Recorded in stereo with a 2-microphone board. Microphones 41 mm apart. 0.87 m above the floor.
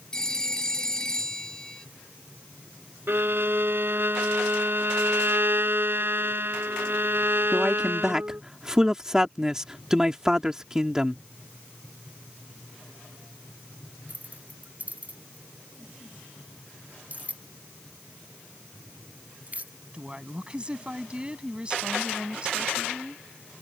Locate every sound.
0.1 s a phone ringing: 15° left (ahead or behind)
3.1 s a violin: 60° right (ahead or behind)
7.5 s a man speaking: 15° right (ahead or behind)
14.1 s keys jangling: 40° right (ahead or behind)
19.9 s a woman speaking: 25° right (ahead or behind)